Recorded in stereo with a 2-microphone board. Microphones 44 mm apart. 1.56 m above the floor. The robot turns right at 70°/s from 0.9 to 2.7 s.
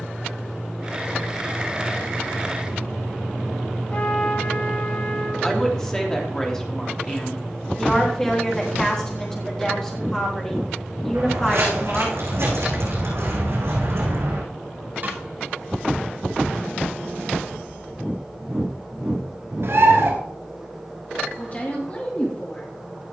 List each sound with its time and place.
3.9 s a trumpet: 35° left (ahead or behind), 4 m
5.4 s a woman speaking: 15° left (ahead or behind), 3 m
7.8 s a woman speaking: 15° left (ahead or behind), 3.5 m
11.1 s footsteps: 70° right (ahead or behind), 7.5 m; by 14.4 s 60° right (ahead or behind), 5.5 m
15.0 s a snare drum: 45° right (ahead or behind), 5.5 m
19.6 s a bird: 75° right (ahead or behind), 3.5 m
21.4 s a woman speaking: 35° left (ahead or behind), 2 m